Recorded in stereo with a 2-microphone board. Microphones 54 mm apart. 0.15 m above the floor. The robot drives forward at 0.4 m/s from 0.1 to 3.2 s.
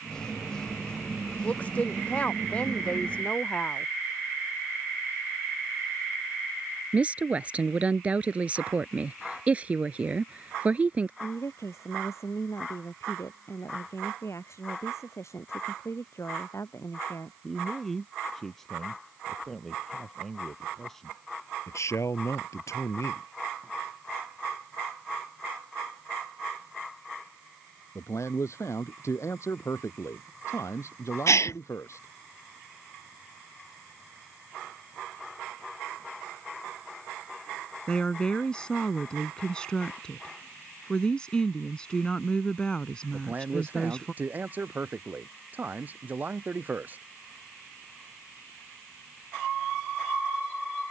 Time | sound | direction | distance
1.4 | a woman speaking | 30° left (ahead or behind) | ?
6.9 | a woman speaking | 25° right (ahead or behind) | ?
11.2 | a woman speaking | 60° left (ahead or behind) | ?
17.4 | a man speaking | 10° left (ahead or behind) | ?
21.7 | a man speaking | 65° left (ahead or behind) | ?
27.9 | a man speaking | 65° left (ahead or behind) | ?
31.3 | a gasp | 65° left (ahead or behind) | ?
37.9 | a woman speaking | 20° left (ahead or behind) | ?
43.1 | a man speaking | 30° right (ahead or behind) | ?